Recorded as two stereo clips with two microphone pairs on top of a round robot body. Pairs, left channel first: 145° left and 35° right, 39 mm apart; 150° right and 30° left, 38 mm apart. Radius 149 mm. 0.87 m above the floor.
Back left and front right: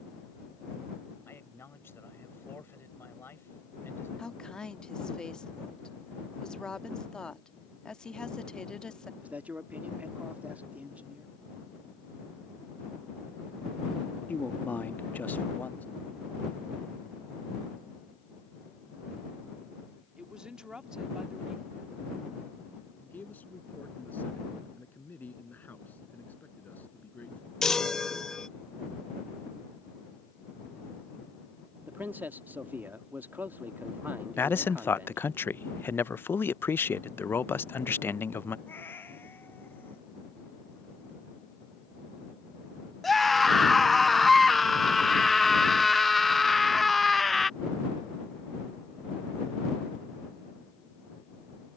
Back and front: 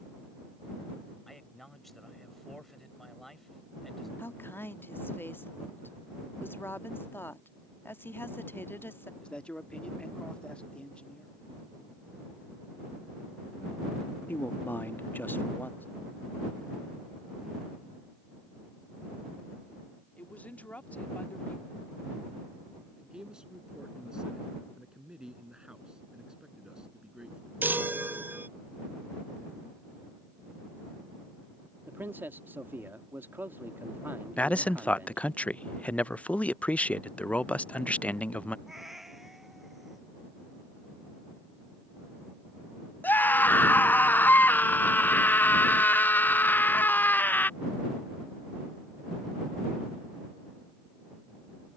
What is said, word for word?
I acknowledge that I have forfeited my life and How kind his face looked, was Robin's thought, as he hesitated a second. Is that your opinion, Pencroft? Asked the engineer. He won't mind, just for once. It was interrupted by the Reaper. He gave us a report in the Senate and a committee in the House and expected us to be grateful. The Princess Sophia was closely confined. Madison thought the country had never fully appreciated the robust understanding of money.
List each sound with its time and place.
1.3 s a man speaking: 125° left
4.2 s a woman speaking: 145° right
9.2 s a man speaking: 85° right
14.3 s a man speaking: 170° right
20.2 s a woman speaking: 105° right
23.0 s a man speaking: 100° left
27.6 s a chime: 70° left
31.9 s a man speaking: straight ahead
34.4 s a man speaking: 165° left
38.7 s a cat meowing: 115° left
43.0 s a scream: 125° right